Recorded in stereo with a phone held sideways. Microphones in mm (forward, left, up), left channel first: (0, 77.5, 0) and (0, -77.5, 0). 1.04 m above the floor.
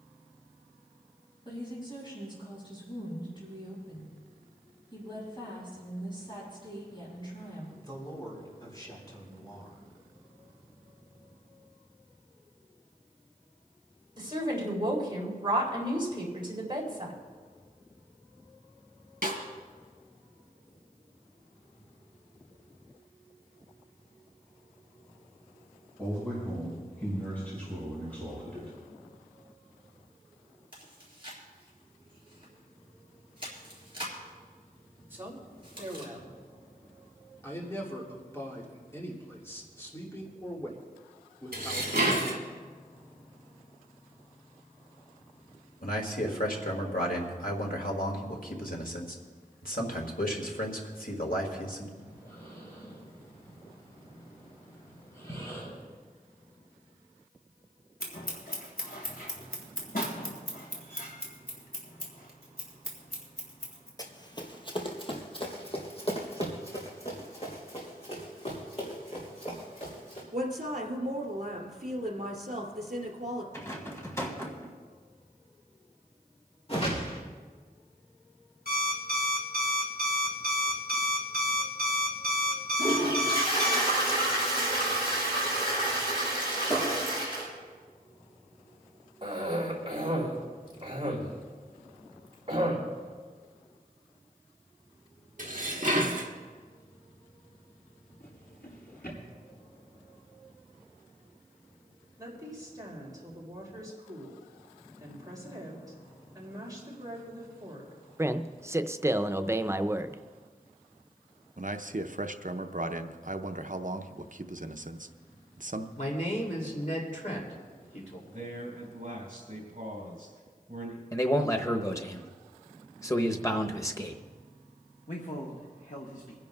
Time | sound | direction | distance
1.4 | a woman speaking | 30° left (ahead or behind) | 7 m
7.8 | a man speaking | 25° left (ahead or behind) | 3.5 m
14.2 | a woman speaking | 30° right (ahead or behind) | 4 m
19.2 | a snare drum | 60° right (ahead or behind) | 3 m
26.0 | a man speaking | 10° left (ahead or behind) | 5 m
30.7 | chewing | 35° right (ahead or behind) | 4 m
35.1 | a man speaking | 15° right (ahead or behind) | 3 m
37.4 | a man speaking | 15° left (ahead or behind) | 2.5 m
41.5 | dishes clattering | 75° right (ahead or behind) | 1.8 m
45.8 | a man speaking | 65° left (ahead or behind) | 1.8 m
52.0 | breathing | 20° left (ahead or behind) | 4.5 m
58.0 | scissors | 70° left (ahead or behind) | 2 m
64.0 | running footsteps | 25° left (ahead or behind) | 1.3 m
70.3 | a woman speaking | 70° right (ahead or behind) | 2.5 m
73.5 | a rattle | 20° left (ahead or behind) | 1.7 m
76.7 | a whoosh | 40° left (ahead or behind) | 3.5 m
78.7 | an alarm clock | 80° left | 4 m
82.8 | a toilet flushing | 35° left (ahead or behind) | 6.5 m
89.2 | a cough | 35° right (ahead or behind) | 3.5 m
95.4 | dishes clattering | 55° right (ahead or behind) | 1.3 m
98.2 | a drawer | 85° left | 6 m
102.2 | a woman speaking | 25° right (ahead or behind) | 5 m
108.2 | a man speaking | 15° right (ahead or behind) | 0.5 m
111.6 | a man speaking | 60° right (ahead or behind) | 0.6 m
116.0 | a man speaking | 55° left (ahead or behind) | 2.5 m
118.3 | a man speaking | 60° right (ahead or behind) | 3.5 m
121.1 | a man speaking | 20° left (ahead or behind) | 0.8 m
125.1 | a man speaking | 55° left (ahead or behind) | 1.2 m